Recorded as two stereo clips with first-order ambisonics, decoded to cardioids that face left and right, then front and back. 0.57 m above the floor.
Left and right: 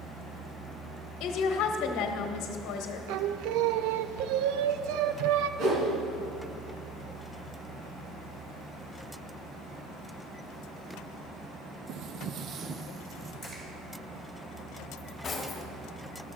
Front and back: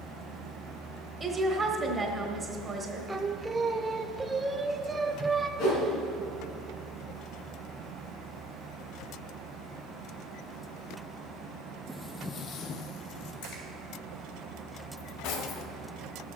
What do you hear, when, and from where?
1.2 s a woman speaking: 105° left, 1.2 m
3.1 s singing: 100° right, 0.6 m
5.6 s a whoosh: 45° right, 4.5 m
11.9 s footsteps: 90° right, 0.7 m; by 13.3 s 20° right, 1.3 m
13.4 s a splash: 20° right, 5 m
15.0 s cutlery clinking: 20° left, 1.7 m